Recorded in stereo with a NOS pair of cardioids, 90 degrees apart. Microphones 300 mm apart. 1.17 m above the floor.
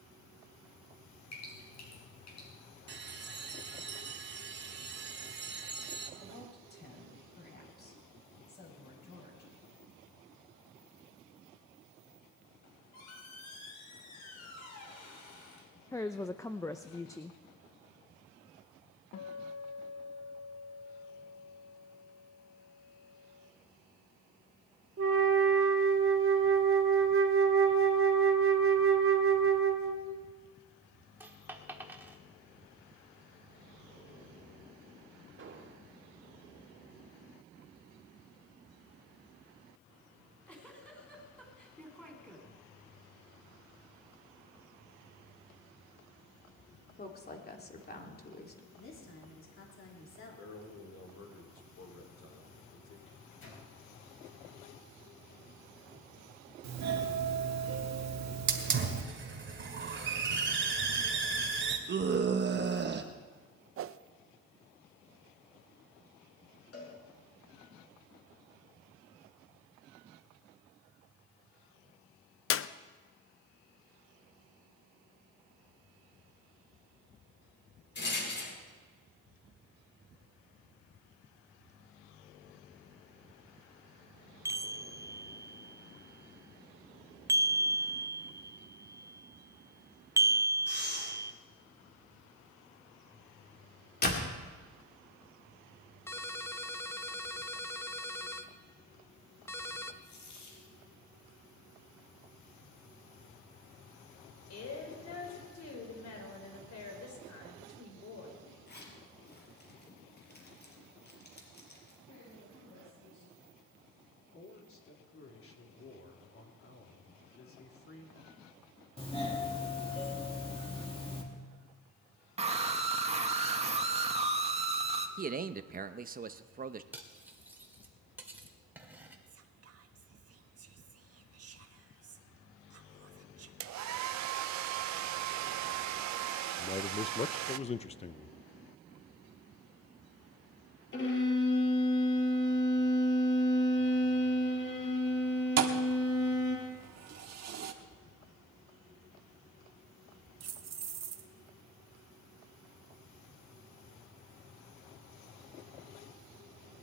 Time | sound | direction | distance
1.3 | dripping | 60° left | 6.5 m
2.9 | a bell | 35° right | 1.7 m
6.2 | a woman speaking | 35° left | 6 m
12.5 | a squeak | 65° left | 4.5 m
15.9 | a woman speaking | 10° left | 0.7 m
19.1 | a guitar | 70° left | 1.1 m
25.0 | a flute | 45° right | 1.5 m
31.2 | a dropped coin | 5° right | 1.6 m
35.4 | an explosion | 40° right | 1.9 m
40.2 | a giggle | 5° left | 4 m
47.0 | a woman speaking | 30° left | 2.5 m
48.8 | a woman speaking | 40° left | 3.5 m
50.4 | a man speaking | 60° left | 4.5 m
53.1 | a microwave | 40° left | 6 m
56.6 | a doorbell | 60° right | 2.5 m
58.5 | a hiss | 35° right | 2.5 m
61.9 | a scream | 35° right | 1.2 m
63.8 | a whoosh | 45° right | 0.6 m
66.7 | a cowbell | 50° left | 8 m
72.5 | a clap | 45° left | 0.7 m
78.0 | a rattle | 35° left | 4.5 m
84.5 | a chime | 10° right | 0.5 m
90.7 | breathing | 50° left | 8.5 m
94.0 | a door slam | 30° left | 3 m
96.1 | a ringtone | 10° left | 1.0 m
100.0 | a dropped coin | 70° left | 6 m
104.5 | a woman speaking | 60° left | 5 m
108.7 | a zipper | 35° left | 5 m
112.1 | a woman speaking | 60° left | 7.5 m
114.3 | a man speaking | 45° left | 3.5 m
119.0 | a doorbell | 20° left | 3 m
122.4 | a scream | 20° right | 2 m
125.2 | a man speaking | 30° right | 0.9 m
126.9 | cutlery clinking | 5° right | 2 m
129.3 | whispering | 50° right | 1.6 m
133.6 | a hair dryer | 65° right | 0.7 m
136.6 | a man speaking | 20° left | 0.6 m
140.9 | a violin | 40° left | 5 m
145.6 | a thud | 60° right | 1.4 m
150.4 | keys jangling | 60° right | 1.4 m